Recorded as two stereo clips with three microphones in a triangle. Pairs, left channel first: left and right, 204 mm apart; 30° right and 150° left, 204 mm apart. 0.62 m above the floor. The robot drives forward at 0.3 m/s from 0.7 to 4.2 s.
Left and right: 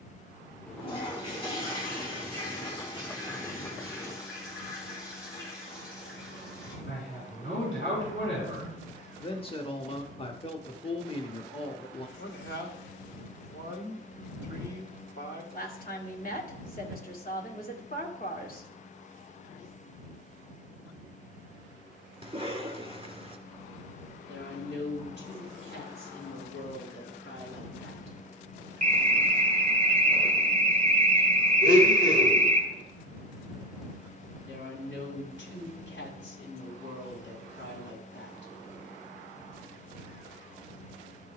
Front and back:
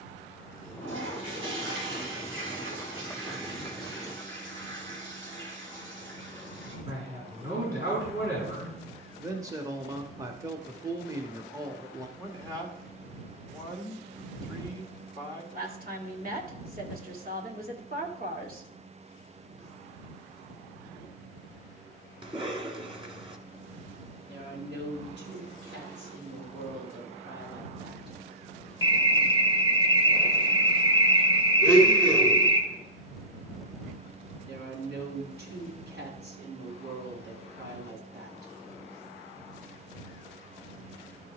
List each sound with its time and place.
0.8 s a toilet flushing: 155° left, 3 m; by 6.8 s 160° left, 3.5 m
6.9 s a man speaking: 110° left, 5 m
9.2 s a man speaking: 100° left, 1.0 m
12.2 s a man speaking: 85° left, 2 m
15.5 s a woman speaking: 120° left, 2 m
22.2 s a cough: 150° right, 1.8 m
24.3 s a woman speaking: 125° left, 5 m
28.8 s an alarm: 145° right, 2 m
31.6 s a blender: 130° left, 4.5 m
34.5 s a woman speaking: 115° left, 4.5 m